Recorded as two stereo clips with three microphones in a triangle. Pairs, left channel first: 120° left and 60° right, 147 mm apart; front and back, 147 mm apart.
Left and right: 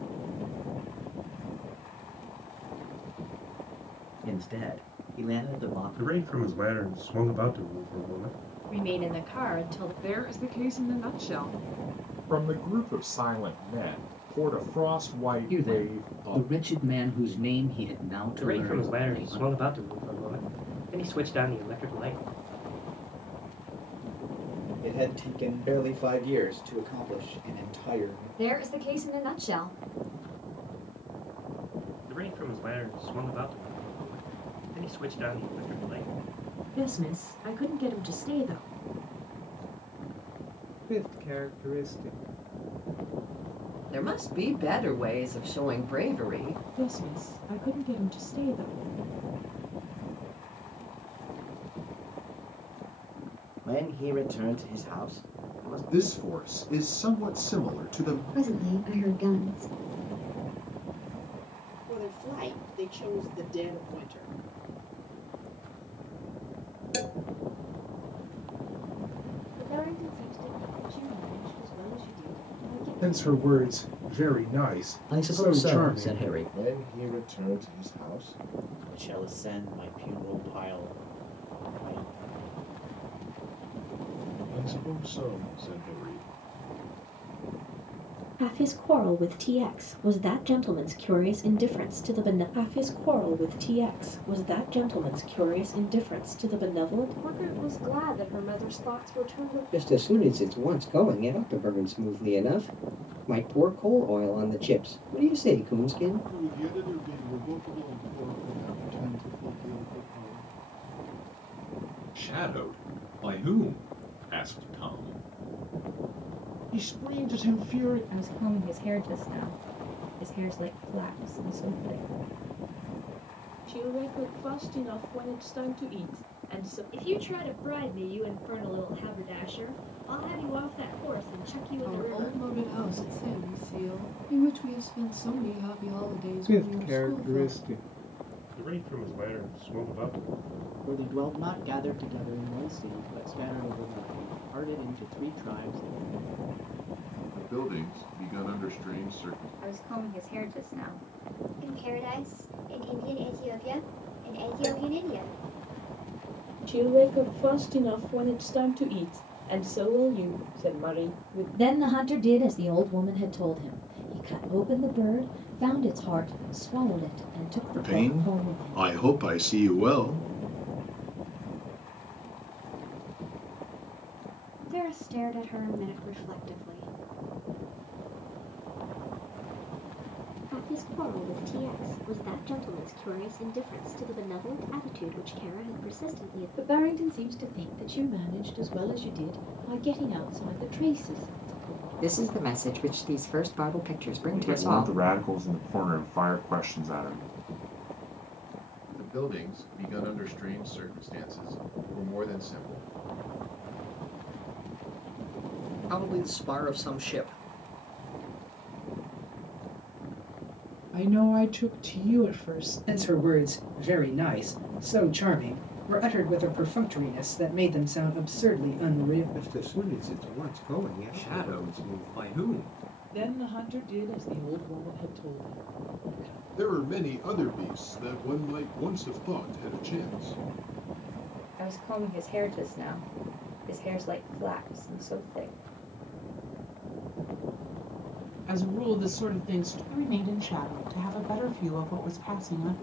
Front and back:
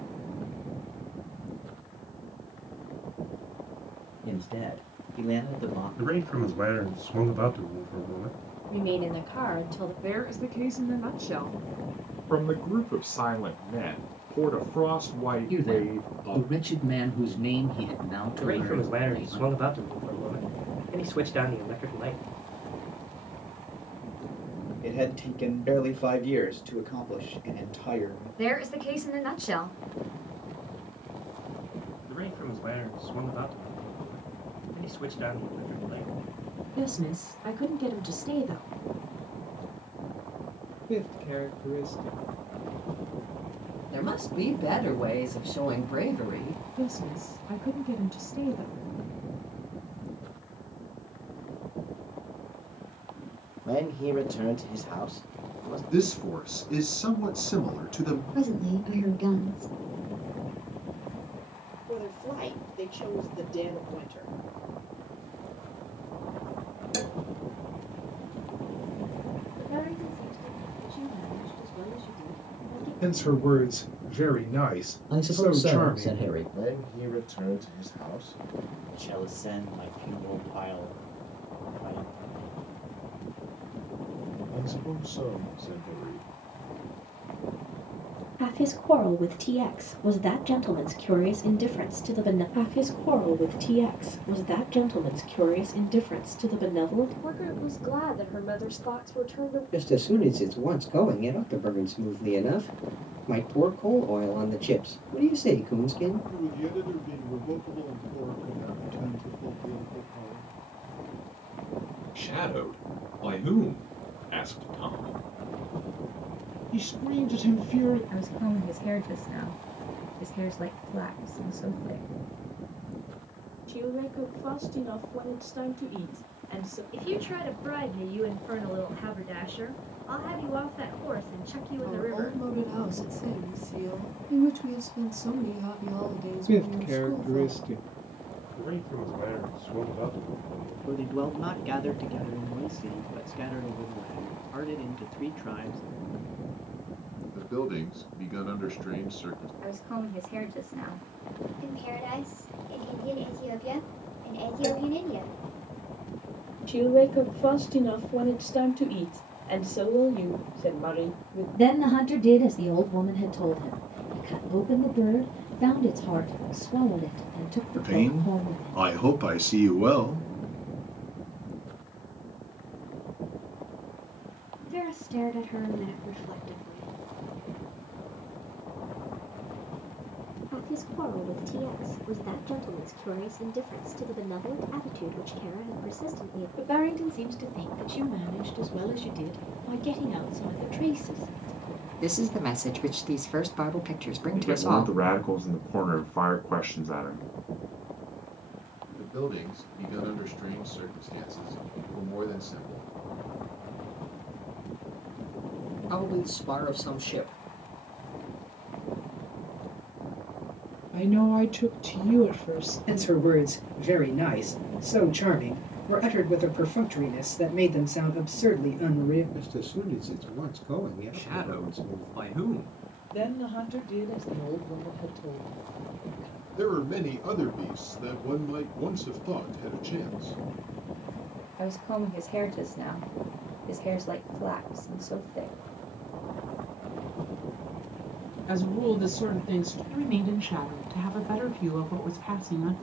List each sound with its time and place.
4.2 s a man speaking: 40° left, 1.7 m; by 5.9 s 15° right, 2 m
6.0 s a man speaking: 120° right, 1.5 m
8.7 s a woman speaking: 40° left, 1.6 m
10.0 s a woman speaking: 145° right, 1.2 m
12.3 s a man speaking: 60° right, 1.1 m
15.5 s a man speaking: 25° right, 2 m
18.4 s a man speaking: 120° right, 1.6 m
24.8 s a man speaking: 10° right, 3 m
28.4 s a woman speaking: 80° right, 1.7 m
32.1 s a man speaking: 15° left, 1.7 m
36.8 s a woman speaking: 135° right, 1.6 m
40.9 s a man speaking: straight ahead, 2 m
43.9 s a woman speaking: 20° left, 1.5 m
46.8 s a woman speaking: 140° left, 1.5 m
53.6 s a man speaking: 5° right, 1.4 m
55.9 s a man speaking: 75° left, 1.1 m
58.3 s a woman speaking: 135° right, 1.4 m
61.9 s a woman speaking: 30° right, 3.5 m
66.9 s a man speaking: 160° right, 1.1 m
69.6 s a woman speaking: 35° right, 2 m
73.0 s a man speaking: 5° right, 2.5 m
75.1 s a man speaking: 155° right, 1.5 m
76.5 s a man speaking: 60° right, 2 m
78.9 s a man speaking: 35° right, 3 m
84.5 s a man speaking: 45° left, 1.6 m
88.4 s a woman speaking: 30° right, 2 m
92.5 s a woman speaking: 15° right, 2.5 m
97.2 s a woman speaking: 30° right, 3.5 m
99.7 s a man speaking: 25° right, 3 m
106.3 s a man speaking: 20° right, 3.5 m
112.2 s a man speaking: 10° right, 2 m
116.7 s a woman speaking: 5° right, 1.9 m
118.1 s a woman speaking: 60° right, 2 m
123.7 s a woman speaking: 135° right, 1.7 m
126.9 s a woman speaking: 115° left, 1.4 m
131.8 s a woman speaking: 175° left, 1.1 m
136.5 s a man speaking: 5° left, 2.5 m
138.6 s a man speaking: 50° right, 2.5 m
140.9 s a man speaking: 75° right, 1.2 m
147.3 s a man speaking: 80° left, 1.1 m
149.6 s a woman speaking: 120° right, 1.6 m
151.6 s a woman speaking: 35° right, 2.5 m
154.6 s a man speaking: 15° right, 3 m
156.7 s a woman speaking: 15° right, 3 m
161.6 s a woman speaking: 10° right, 2.0 m
167.8 s a man speaking: 130° right, 1.1 m
174.7 s a woman speaking: 5° right, 1.8 m
180.5 s a woman speaking: 50° left, 1.6 m
186.6 s a woman speaking: 5° right, 2.5 m
192.0 s a man speaking: 105° right, 1.2 m
194.3 s a man speaking: 50° right, 1.2 m
199.0 s a man speaking: straight behind, 1.7 m
205.9 s a man speaking: 25° left, 1.4 m
210.9 s a woman speaking: 15° right, 2.5 m
212.9 s a man speaking: 20° right, 3 m
219.3 s a man speaking: straight behind, 1.4 m
221.1 s a man speaking: 150° left, 1.0 m
223.1 s a woman speaking: 30° right, 3 m
226.6 s a man speaking: 165° left, 1.1 m
231.6 s a woman speaking: 35° right, 3 m
238.5 s a woman speaking: 50° right, 2.5 m
239.9 s a woman speaking: 115° left, 1.3 m